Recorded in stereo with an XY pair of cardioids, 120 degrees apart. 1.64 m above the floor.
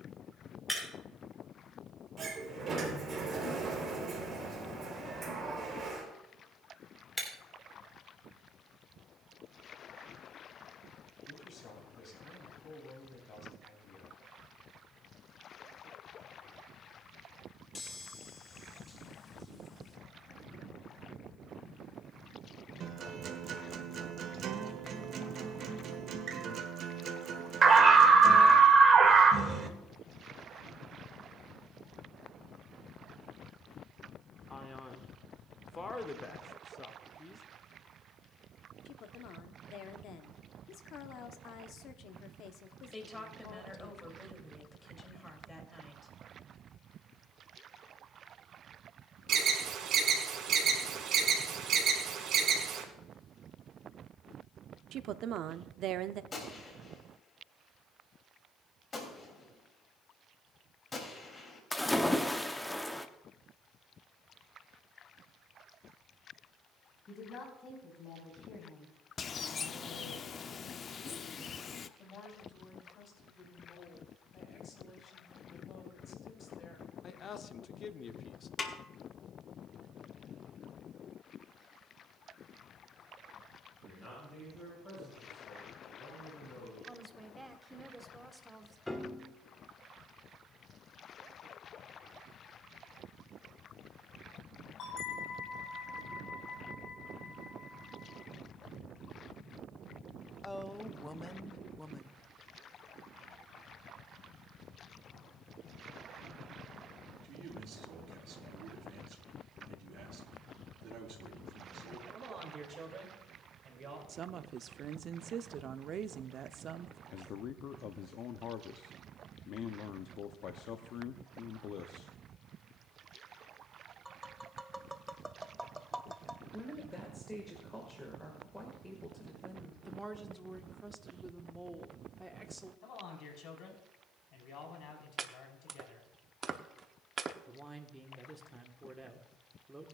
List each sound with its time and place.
0.7 s breaking glass: 10° left, 7.5 m
2.2 s a sliding door: 40° right, 3.5 m
7.2 s breaking glass: straight ahead, 3 m
11.3 s a man speaking: 50° left, 3 m
17.8 s a chime: 25° left, 1.5 m
22.8 s a guitar: 55° right, 1.4 m
27.6 s a scream: 35° right, 2.5 m
34.5 s a man speaking: 25° left, 0.9 m
38.9 s a woman speaking: 65° left, 1.0 m
42.9 s a woman speaking: 15° left, 3 m
49.3 s an alarm: 60° right, 2.5 m
54.9 s a woman speaking: 65° right, 0.7 m
56.3 s a gunshot: 30° left, 3 m
61.7 s a splash: 5° left, 0.8 m
67.1 s a woman speaking: 40° left, 5 m
69.2 s a bird: 40° left, 0.6 m
72.0 s a woman speaking: 45° left, 3.5 m
77.0 s a man speaking: 50° left, 0.7 m
78.6 s a snare drum: 30° left, 1.3 m
83.8 s a man speaking: 15° left, 7 m
86.9 s a woman speaking: 10° right, 1.5 m
88.9 s a piano: 10° left, 1.0 m
94.8 s a bell: 65° left, 3.5 m
100.4 s a woman speaking: 10° left, 0.6 m
107.2 s a man speaking: 65° right, 4 m
112.1 s a man speaking: 40° right, 2.5 m
114.1 s a woman speaking: 50° right, 0.6 m
117.1 s a man speaking: 60° left, 0.6 m
124.0 s tapping: 5° right, 0.5 m
126.5 s a woman speaking: 10° left, 1.9 m
129.8 s a woman speaking: 5° right, 1.4 m
132.8 s a man speaking: 65° left, 4.5 m
135.2 s chopping: 35° right, 0.9 m
137.5 s a man speaking: 10° right, 1.4 m